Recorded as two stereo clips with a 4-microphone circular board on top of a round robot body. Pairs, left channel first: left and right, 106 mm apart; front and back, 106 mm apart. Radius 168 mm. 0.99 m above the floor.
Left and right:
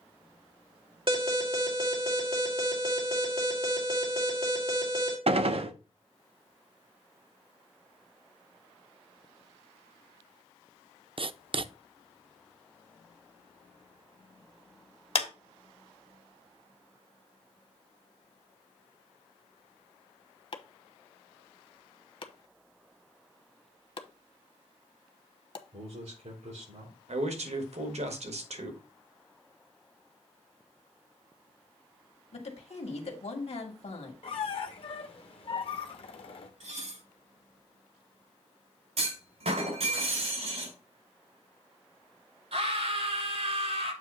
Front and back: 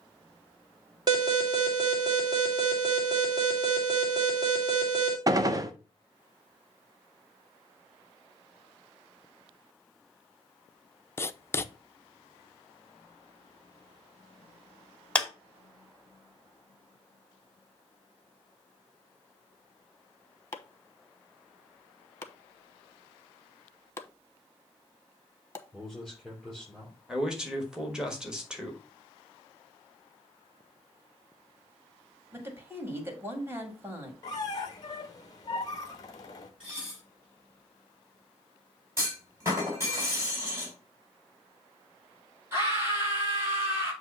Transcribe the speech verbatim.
Moses Kempis now. I wish to do full justice to. But the penny that one man finds.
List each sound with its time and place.
1.1 s an alarm: 130° right, 2.5 m
5.3 s a gunshot: 125° right, 0.5 m
11.2 s writing: 65° right, 0.6 m
15.2 s a clap: 80° left, 1.7 m
20.5 s chopping: 60° left, 1.2 m
25.7 s a man speaking: 90° right, 4.5 m
27.1 s a man speaking: 95° right, 1.6 m
32.3 s a woman speaking: 110° left, 1.9 m
34.2 s a squeak: 55° left, 0.5 m
36.6 s dishes clattering: 100° right, 5 m
39.0 s a clunk: 115° right, 4 m
42.5 s a scream: 115° right, 3.5 m